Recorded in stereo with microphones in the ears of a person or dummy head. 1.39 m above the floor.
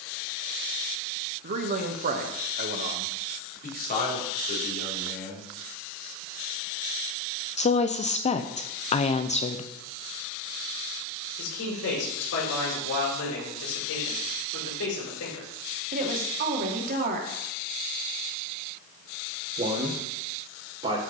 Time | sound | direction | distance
1.4 | a man speaking | 50° right (ahead or behind) | 1.4 m
3.6 | a man speaking | 50° left (ahead or behind) | 3.5 m
7.6 | a woman speaking | 30° left (ahead or behind) | 0.8 m
11.4 | a man speaking | 80° left | 5.5 m
15.9 | a woman speaking | 50° right (ahead or behind) | 2.5 m
19.6 | a man speaking | 30° right (ahead or behind) | 2 m